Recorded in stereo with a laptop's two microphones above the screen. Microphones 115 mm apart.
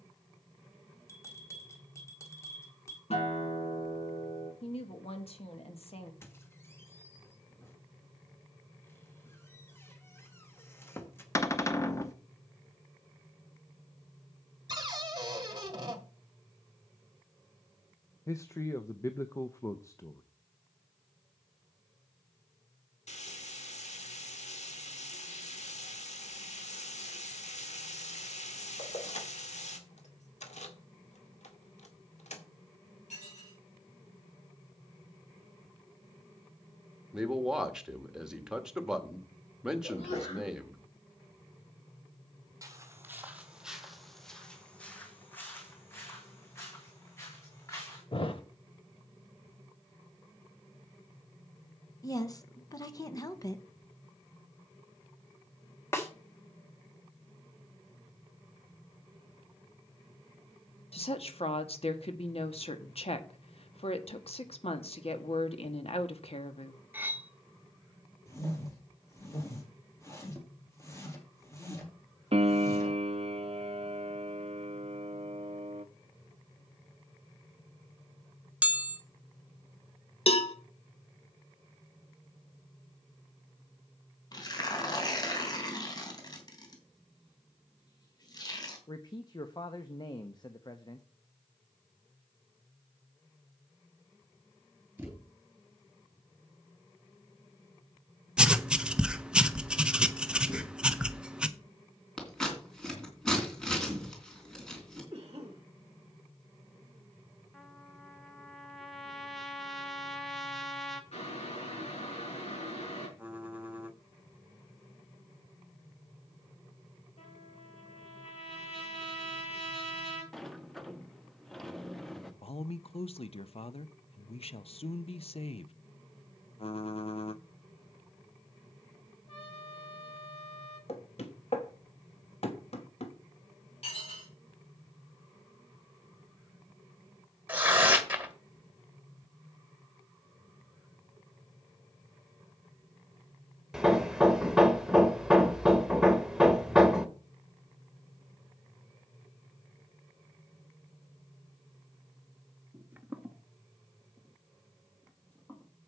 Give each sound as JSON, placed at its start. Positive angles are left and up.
{"t": 1.1, "sound": "a bell", "side_deg": 25, "distance_m": 1.5}
{"t": 3.1, "sound": "a guitar", "side_deg": 65, "distance_m": 3.0}
{"t": 4.6, "sound": "a woman speaking", "side_deg": 55, "distance_m": 1.5}
{"t": 6.2, "sound": "a squeak", "side_deg": 20, "distance_m": 1.0}
{"t": 11.3, "sound": "a cupboard door", "side_deg": 25, "distance_m": 0.6}
{"t": 14.7, "sound": "a cupboard door", "side_deg": -40, "distance_m": 1.2}
{"t": 18.3, "sound": "a man speaking", "side_deg": 25, "distance_m": 0.6}
{"t": 23.1, "sound": "frying", "side_deg": 85, "distance_m": 1.8}
{"t": 28.8, "sound": "keys jangling", "side_deg": 85, "distance_m": 1.7}
{"t": 33.1, "sound": "dishes clattering", "side_deg": 90, "distance_m": 5.5}
{"t": 37.1, "sound": "a man speaking", "side_deg": -5, "distance_m": 1.7}
{"t": 39.8, "sound": "a sneeze", "side_deg": 70, "distance_m": 5.5}
{"t": 42.6, "sound": "footsteps", "side_deg": -30, "distance_m": 1.2}
{"t": 48.1, "sound": "a thud", "side_deg": 50, "distance_m": 1.1}
{"t": 52.0, "sound": "a woman speaking", "side_deg": 30, "distance_m": 0.9}
{"t": 55.9, "sound": "a snare drum", "side_deg": 20, "distance_m": 1.3}
{"t": 60.9, "sound": "a woman speaking", "side_deg": 60, "distance_m": 1.4}
{"t": 66.9, "sound": "cutlery clinking", "side_deg": -15, "distance_m": 0.6}
{"t": 68.3, "sound": "a whoosh", "side_deg": 25, "distance_m": 3.5}
{"t": 72.3, "sound": "a piano", "side_deg": -60, "distance_m": 0.6}
{"t": 78.6, "sound": "a chime", "side_deg": -10, "distance_m": 1.1}
{"t": 80.3, "sound": "a cowbell", "side_deg": 55, "distance_m": 1.1}
{"t": 84.3, "sound": "tearing paper", "side_deg": 35, "distance_m": 2.5}
{"t": 88.9, "sound": "a man speaking", "side_deg": 40, "distance_m": 0.9}
{"t": 95.0, "sound": "a thud", "side_deg": -15, "distance_m": 3.0}
{"t": 98.4, "sound": "writing", "side_deg": -10, "distance_m": 0.5}
{"t": 100.5, "sound": "a thud", "side_deg": 40, "distance_m": 4.5}
{"t": 102.2, "sound": "scissors", "side_deg": 5, "distance_m": 3.0}
{"t": 105.1, "sound": "a cough", "side_deg": -40, "distance_m": 1.1}
{"t": 107.5, "sound": "a trumpet", "side_deg": 0, "distance_m": 1.4}
{"t": 111.1, "sound": "boiling", "side_deg": 70, "distance_m": 6.0}
{"t": 113.2, "sound": "typing on a keyboard", "side_deg": -15, "distance_m": 1.3}
{"t": 117.2, "sound": "a trumpet", "side_deg": 60, "distance_m": 7.5}
{"t": 120.3, "sound": "a sliding door", "side_deg": 0, "distance_m": 1.3}
{"t": 122.4, "sound": "a man speaking", "side_deg": 60, "distance_m": 0.6}
{"t": 126.6, "sound": "typing on a keyboard", "side_deg": 55, "distance_m": 0.5}
{"t": 129.3, "sound": "a trumpet", "side_deg": 60, "distance_m": 7.0}
{"t": 130.9, "sound": "knocking", "side_deg": 65, "distance_m": 1.3}
{"t": 133.8, "sound": "dishes clattering", "side_deg": 60, "distance_m": 6.0}
{"t": 137.5, "sound": "tearing paper", "side_deg": -15, "distance_m": 1.6}
{"t": 143.7, "sound": "hammering", "side_deg": -5, "distance_m": 0.8}
{"t": 152.7, "sound": "footsteps", "side_deg": -20, "distance_m": 1.0}